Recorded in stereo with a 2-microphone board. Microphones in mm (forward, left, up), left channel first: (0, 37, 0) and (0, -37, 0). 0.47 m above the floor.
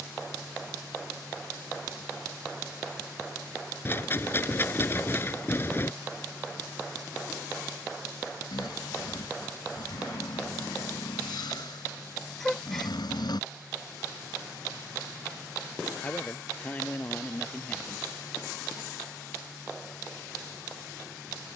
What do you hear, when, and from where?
3.9 s a rattle: 30° left (ahead or behind)
8.5 s snoring: 70° left (ahead or behind)
12.4 s a gasp: 5° left (ahead or behind)
16.0 s a man speaking: 20° left (ahead or behind)